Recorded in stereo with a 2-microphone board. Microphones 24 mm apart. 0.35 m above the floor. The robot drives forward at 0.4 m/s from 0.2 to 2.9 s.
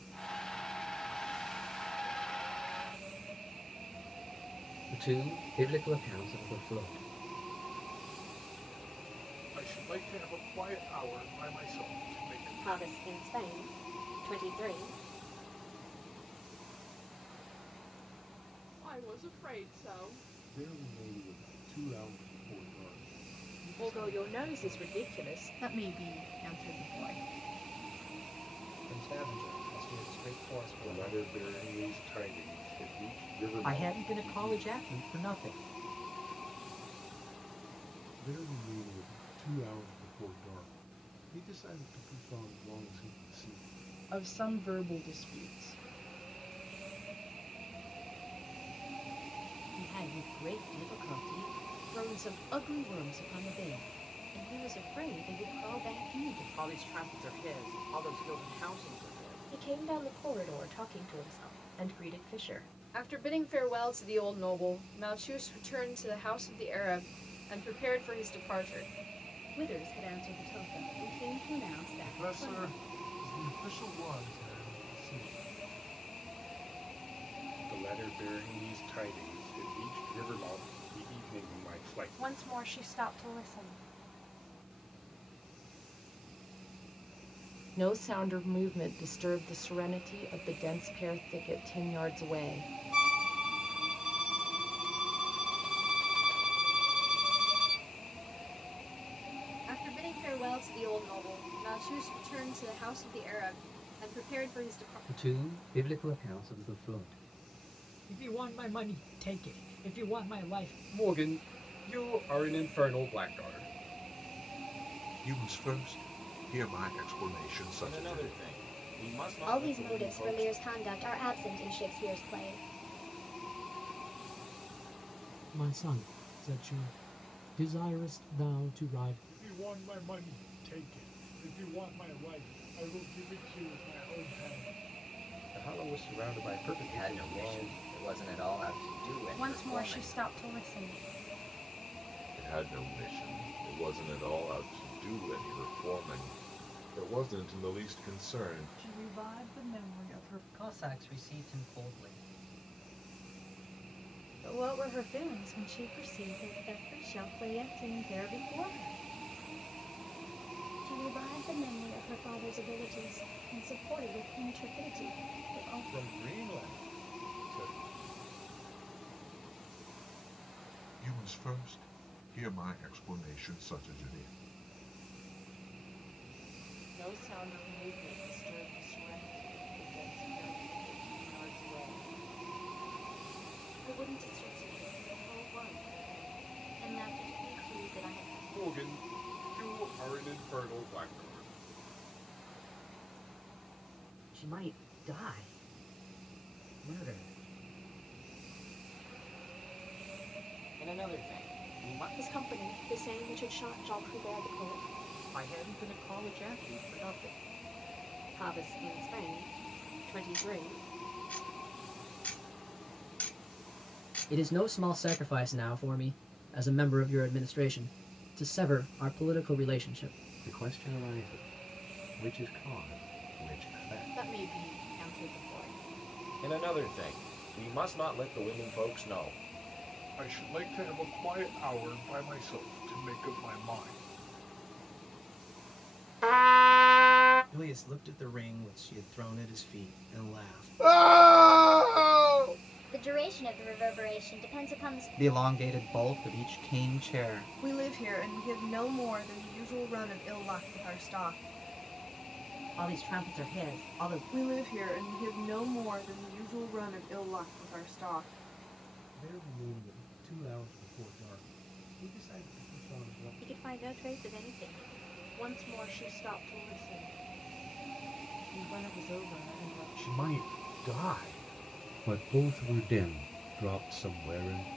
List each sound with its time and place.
4.9 s a man speaking: 20° right (ahead or behind), 1.1 m
9.5 s a man speaking: 15° left (ahead or behind), 2 m
12.6 s a woman speaking: 20° right (ahead or behind), 2 m
18.8 s a woman speaking: 25° right (ahead or behind), 1.4 m
20.5 s a man speaking: 10° right (ahead or behind), 1.2 m
23.8 s a man speaking: centre (ahead or behind), 0.8 m
25.6 s a woman speaking: 10° right (ahead or behind), 1.8 m
28.9 s a man speaking: 25° left (ahead or behind), 1.9 m
30.8 s a man speaking: 25° left (ahead or behind), 1.1 m
33.6 s a man speaking: 20° left (ahead or behind), 1.0 m
38.2 s a man speaking: 5° right (ahead or behind), 0.8 m
44.1 s a woman speaking: 10° left (ahead or behind), 1.4 m
49.8 s a woman speaking: 20° left (ahead or behind), 0.9 m
56.6 s a woman speaking: 25° right (ahead or behind), 1.0 m
59.5 s a woman speaking: 20° left (ahead or behind), 1.5 m
62.9 s a woman speaking: 35° left (ahead or behind), 0.9 m
69.6 s a woman speaking: 25° left (ahead or behind), 0.8 m
72.0 s a man speaking: 10° right (ahead or behind), 2 m
77.7 s a man speaking: 20° left (ahead or behind), 1.9 m
82.2 s a woman speaking: 25° right (ahead or behind), 2.5 m
87.8 s a woman speaking: 15° left (ahead or behind), 0.8 m
92.9 s a violin: 35° right (ahead or behind), 0.9 m
99.7 s a woman speaking: 25° right (ahead or behind), 1.6 m
105.1 s a man speaking: 20° left (ahead or behind), 1.2 m
108.1 s a man speaking: 40° left (ahead or behind), 1.1 m
110.9 s a man speaking: 35° left (ahead or behind), 1.0 m
115.2 s a man speaking: 15° right (ahead or behind), 0.9 m
117.8 s a man speaking: 25° right (ahead or behind), 1.0 m
119.5 s a woman speaking: 45° left (ahead or behind), 1.1 m
125.5 s a man speaking: 15° left (ahead or behind), 1.0 m
129.3 s a man speaking: 5° right (ahead or behind), 1.6 m
135.6 s a man speaking: 25° left (ahead or behind), 1.0 m
136.9 s a man speaking: 30° right (ahead or behind), 1.9 m
139.4 s a woman speaking: 10° left (ahead or behind), 2.5 m
142.4 s a man speaking: 15° right (ahead or behind), 0.9 m
148.8 s a woman speaking: 35° right (ahead or behind), 2.5 m
150.5 s a man speaking: 20° right (ahead or behind), 2 m
154.4 s a woman speaking: 5° left (ahead or behind), 1.7 m
160.8 s a woman speaking: 30° right (ahead or behind), 1.0 m
165.9 s a man speaking: 20° right (ahead or behind), 1.1 m
171.0 s a man speaking: 30° left (ahead or behind), 1.0 m
176.9 s a woman speaking: 30° right (ahead or behind), 1.7 m
183.8 s a woman speaking: 35° left (ahead or behind), 1.7 m
188.5 s a man speaking: 35° left (ahead or behind), 1.6 m
194.3 s a man speaking: 45° right (ahead or behind), 1.3 m
200.8 s a man speaking: 25° left (ahead or behind), 1.9 m
202.2 s a woman speaking: 10° left (ahead or behind), 0.9 m
205.3 s a man speaking: 35° right (ahead or behind), 1.0 m
208.4 s a woman speaking: centre (ahead or behind), 1.1 m
210.3 s ticking: 85° left, 1.2 m
214.3 s a man speaking: 15° left (ahead or behind), 1.0 m
220.4 s a man speaking: 25° right (ahead or behind), 1.1 m
224.2 s a woman speaking: 5° right (ahead or behind), 1.6 m
226.4 s a man speaking: 35° left (ahead or behind), 1.3 m
230.2 s a man speaking: 40° right (ahead or behind), 1.9 m
236.2 s a trumpet: 25° right (ahead or behind), 0.6 m
237.5 s a man speaking: 20° left (ahead or behind), 1.4 m
240.8 s a scream: 20° right (ahead or behind), 2 m
242.9 s a woman speaking: 10° left (ahead or behind), 2 m
245.2 s a man speaking: 20° left (ahead or behind), 0.9 m
247.6 s a woman speaking: 5° left (ahead or behind), 2.0 m
252.8 s a woman speaking: 30° left (ahead or behind), 0.9 m
254.3 s a woman speaking: 45° right (ahead or behind), 1.2 m
259.2 s a man speaking: 30° right (ahead or behind), 1.5 m
263.4 s a woman speaking: 5° right (ahead or behind), 0.9 m
265.4 s a woman speaking: 10° left (ahead or behind), 0.9 m
268.5 s a woman speaking: 35° right (ahead or behind), 1.5 m
270.0 s a man speaking: 30° left (ahead or behind), 0.9 m
272.1 s a man speaking: 15° right (ahead or behind), 0.8 m